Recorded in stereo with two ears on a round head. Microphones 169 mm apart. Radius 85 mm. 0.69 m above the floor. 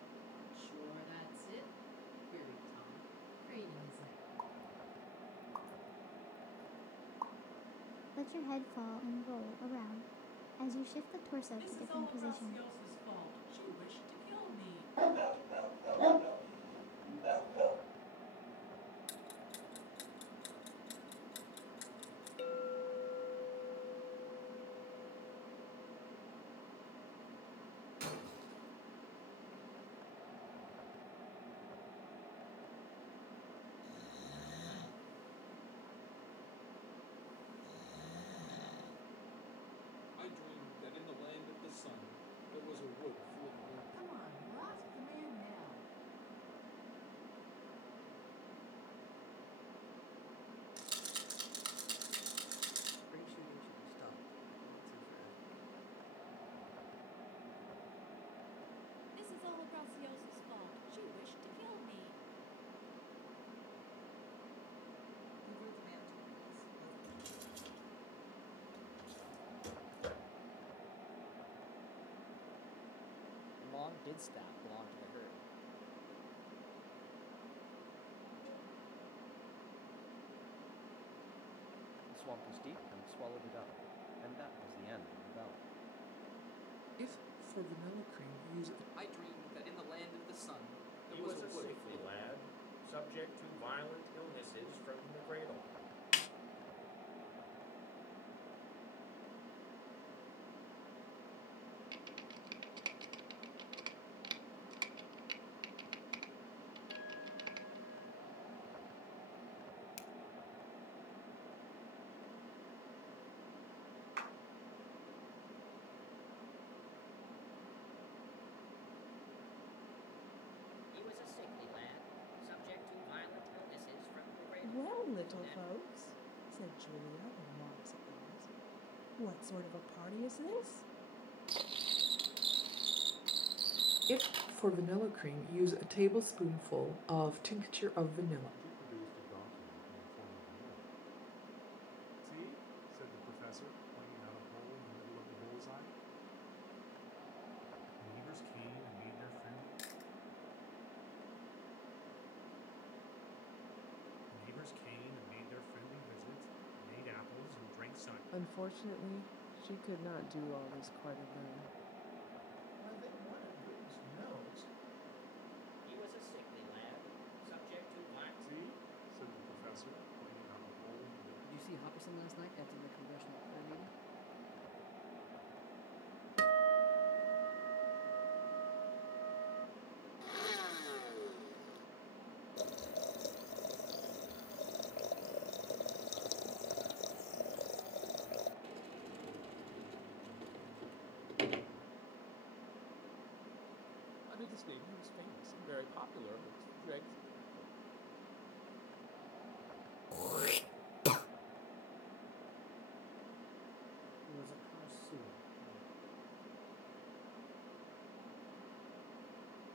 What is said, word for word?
Sure that's it? queried Tom, craning his neck. Let your head fall and roll around as you shift the torso this to different positions. This is all Graciosa's fault. She wished to kill me. I dreamed that in the land of the sun, there was a wood full of gold. Come on, we'll ask the man now. Spring shooting should be stopped. This is all Graciosa's fault. She wished to kill me. Over the mantelpiece. Long did staff belong to the herd. The swamp was deep and swallowed it up, and that was the end of the bell. If for vanilla cream use it. I dreamed that in the land of the sun there he was, was a, a sickly lad, subject to violent illnesses from the cradle. Well, little folks, said Julia in mock surprise, what sort of a party is this? If for vanilla cream, use a tablespoonful of tincture of vanilla. You produced a document in the form of vanilla. See, said the professor, pointing out a hole in the middle of the bullseye. Neighbors came and made their friendly. Neighbors came and made their friendly visits, and ate apples and drank cider. Unfortunately, she could not do all this quite alone. Well, then one of those knows. He was a sickly lad, subject to black. See, said the professor, pointing out a hole in the middle. Did you see Hopperson last night after the congressional prayer meeting? Under this name, he was famous and very popular amongst the dregs. He was a connoisseur.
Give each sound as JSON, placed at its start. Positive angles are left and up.
{"t": 0.5, "sound": "a woman speaking", "side_deg": -30, "distance_m": 6.5}
{"t": 4.4, "sound": "a pop", "side_deg": -20, "distance_m": 2.0}
{"t": 8.2, "sound": "a woman speaking", "side_deg": 15, "distance_m": 0.5}
{"t": 11.6, "sound": "a woman speaking", "side_deg": 70, "distance_m": 3.5}
{"t": 15.0, "sound": "a dog barking", "side_deg": -40, "distance_m": 1.7}
{"t": 19.1, "sound": "ticking", "side_deg": 70, "distance_m": 4.0}
{"t": 22.4, "sound": "a clink", "side_deg": 40, "distance_m": 0.5}
{"t": 28.0, "sound": "breaking glass", "side_deg": -55, "distance_m": 5.5}
{"t": 33.8, "sound": "snoring", "side_deg": 60, "distance_m": 2.5}
{"t": 40.2, "sound": "a man speaking", "side_deg": 30, "distance_m": 2.0}
{"t": 43.9, "sound": "a woman speaking", "side_deg": -15, "distance_m": 6.0}
{"t": 50.8, "sound": "a rattle", "side_deg": -25, "distance_m": 3.5}
{"t": 53.1, "sound": "a man speaking", "side_deg": 65, "distance_m": 2.0}
{"t": 59.2, "sound": "a woman speaking", "side_deg": -40, "distance_m": 1.1}
{"t": 65.4, "sound": "a woman speaking", "side_deg": -55, "distance_m": 7.0}
{"t": 67.0, "sound": "a drawer", "side_deg": -70, "distance_m": 7.5}
{"t": 73.6, "sound": "a man speaking", "side_deg": 25, "distance_m": 0.6}
{"t": 78.5, "sound": "a cowbell", "side_deg": 30, "distance_m": 1.4}
{"t": 82.1, "sound": "a man speaking", "side_deg": -5, "distance_m": 0.8}
{"t": 87.0, "sound": "a woman speaking", "side_deg": -60, "distance_m": 1.1}
{"t": 89.0, "sound": "a man speaking", "side_deg": 0, "distance_m": 2.5}
{"t": 91.1, "sound": "a man speaking", "side_deg": 15, "distance_m": 3.0}
{"t": 96.1, "sound": "a snare drum", "side_deg": 40, "distance_m": 0.9}
{"t": 101.9, "sound": "typing on a keyboard", "side_deg": -25, "distance_m": 1.0}
{"t": 106.9, "sound": "a clink", "side_deg": 75, "distance_m": 1.3}
{"t": 110.0, "sound": "a finger snap", "side_deg": 60, "distance_m": 1.6}
{"t": 114.2, "sound": "a clap", "side_deg": -60, "distance_m": 4.5}
{"t": 120.9, "sound": "a man speaking", "side_deg": 55, "distance_m": 2.0}
{"t": 124.6, "sound": "a woman speaking", "side_deg": 20, "distance_m": 0.9}
{"t": 131.5, "sound": "cutlery clinking", "side_deg": -30, "distance_m": 0.5}
{"t": 134.1, "sound": "a woman speaking", "side_deg": -10, "distance_m": 2.0}
{"t": 138.6, "sound": "a man speaking", "side_deg": 25, "distance_m": 1.6}
{"t": 142.2, "sound": "a man speaking", "side_deg": -20, "distance_m": 1.8}
{"t": 148.0, "sound": "a man speaking", "side_deg": 20, "distance_m": 4.0}
{"t": 149.8, "sound": "chewing", "side_deg": 65, "distance_m": 2.5}
{"t": 154.3, "sound": "a man speaking", "side_deg": 60, "distance_m": 2.5}
{"t": 158.3, "sound": "a woman speaking", "side_deg": 20, "distance_m": 0.6}
{"t": 162.8, "sound": "a man speaking", "side_deg": -20, "distance_m": 4.5}
{"t": 165.9, "sound": "a man speaking", "side_deg": -45, "distance_m": 3.0}
{"t": 168.4, "sound": "a man speaking", "side_deg": -20, "distance_m": 1.9}
{"t": 171.4, "sound": "a man speaking", "side_deg": 45, "distance_m": 0.7}
{"t": 176.4, "sound": "a guitar", "side_deg": -75, "distance_m": 1.2}
{"t": 180.2, "sound": "a blender", "side_deg": 20, "distance_m": 0.8}
{"t": 182.6, "sound": "boiling", "side_deg": 55, "distance_m": 0.7}
{"t": 188.6, "sound": "a sliding door", "side_deg": -30, "distance_m": 1.4}
{"t": 194.3, "sound": "a woman speaking", "side_deg": -20, "distance_m": 0.7}
{"t": 200.1, "sound": "throat clearing", "side_deg": 30, "distance_m": 1.0}
{"t": 204.3, "sound": "a man speaking", "side_deg": -15, "distance_m": 1.9}